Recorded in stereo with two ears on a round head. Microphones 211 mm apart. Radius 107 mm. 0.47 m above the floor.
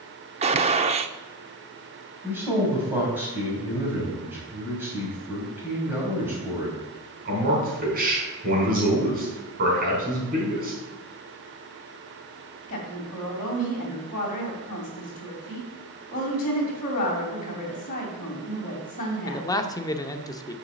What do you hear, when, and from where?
0.4 s a gunshot: 25° right (ahead or behind), 0.6 m
2.2 s a man speaking: 10° right (ahead or behind), 3.5 m
7.2 s a man speaking: 35° right (ahead or behind), 4.5 m
12.7 s a woman speaking: 35° left (ahead or behind), 3.5 m
19.3 s a man speaking: 15° left (ahead or behind), 0.7 m